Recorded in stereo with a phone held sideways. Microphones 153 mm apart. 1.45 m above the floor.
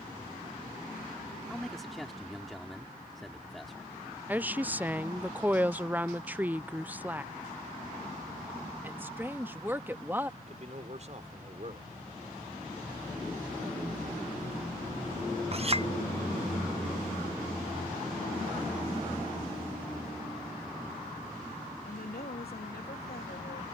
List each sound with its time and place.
1.5 s a man speaking: centre (ahead or behind)
4.3 s a woman speaking: 10° right (ahead or behind)
8.8 s a woman speaking: 15° right (ahead or behind)
10.4 s a man speaking: 45° right (ahead or behind)
15.5 s a clink: 40° right (ahead or behind)
21.8 s a woman speaking: 85° left